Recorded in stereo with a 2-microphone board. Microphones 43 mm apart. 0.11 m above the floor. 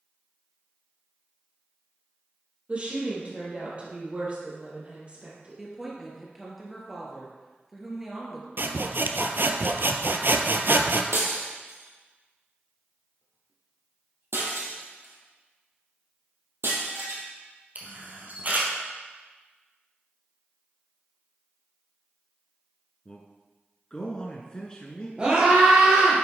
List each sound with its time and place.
2.7 s a woman speaking: 30° right (ahead or behind), 3.5 m
5.6 s a woman speaking: 5° right (ahead or behind), 2.5 m
8.6 s sawing: 60° right (ahead or behind), 0.8 m
11.1 s breaking glass: 70° right (ahead or behind), 2.5 m
17.8 s a camera shutter: 45° right (ahead or behind), 1.8 m
23.1 s a man speaking: 20° left (ahead or behind), 1.2 m
25.2 s a scream: 25° right (ahead or behind), 2.5 m